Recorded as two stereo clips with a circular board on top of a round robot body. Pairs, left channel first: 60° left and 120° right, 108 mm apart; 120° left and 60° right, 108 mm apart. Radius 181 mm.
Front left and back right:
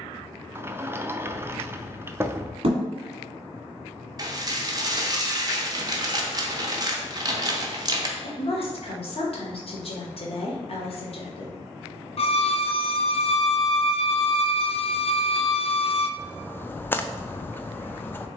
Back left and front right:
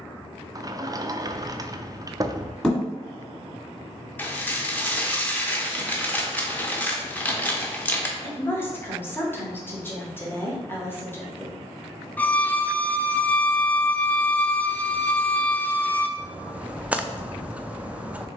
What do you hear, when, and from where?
0.6 s a sliding door: 70° right, 0.5 m
2.6 s a thud: 155° right, 1.2 m
4.2 s dishes clattering: 165° right, 0.9 m
8.2 s a woman speaking: 50° left, 1.4 m
12.2 s a violin: 45° left, 0.5 m
16.2 s a splash: 5° left, 0.5 m